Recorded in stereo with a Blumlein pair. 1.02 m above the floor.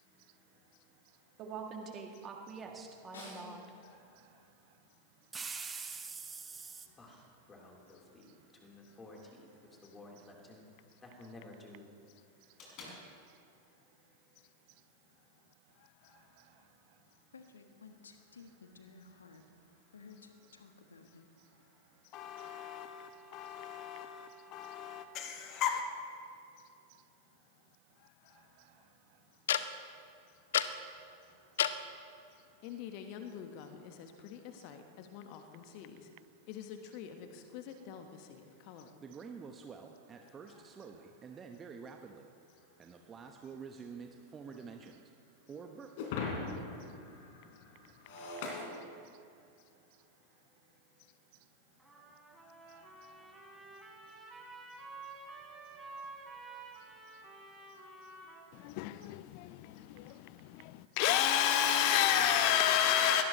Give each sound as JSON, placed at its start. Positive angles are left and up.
{"t": 1.4, "sound": "a woman speaking", "azimuth_deg": -35, "distance_m": 2.5}
{"t": 3.1, "sound": "a snare drum", "azimuth_deg": 65, "distance_m": 7.5}
{"t": 5.3, "sound": "a hiss", "azimuth_deg": -15, "distance_m": 1.1}
{"t": 7.0, "sound": "a man speaking", "azimuth_deg": 20, "distance_m": 3.5}
{"t": 12.6, "sound": "a door slam", "azimuth_deg": 35, "distance_m": 6.5}
{"t": 17.3, "sound": "a woman speaking", "azimuth_deg": 70, "distance_m": 1.4}
{"t": 22.1, "sound": "a buzzer", "azimuth_deg": 35, "distance_m": 0.9}
{"t": 25.1, "sound": "breathing", "azimuth_deg": 35, "distance_m": 1.4}
{"t": 29.5, "sound": "ticking", "azimuth_deg": 60, "distance_m": 0.7}
{"t": 32.6, "sound": "a woman speaking", "azimuth_deg": 45, "distance_m": 1.4}
{"t": 39.0, "sound": "a man speaking", "azimuth_deg": -20, "distance_m": 1.0}
{"t": 46.0, "sound": "breaking glass", "azimuth_deg": 50, "distance_m": 3.0}
{"t": 51.8, "sound": "a trumpet", "azimuth_deg": -10, "distance_m": 4.0}
{"t": 58.5, "sound": "a child speaking", "azimuth_deg": 45, "distance_m": 0.6}
{"t": 61.0, "sound": "a drill", "azimuth_deg": 45, "distance_m": 1.0}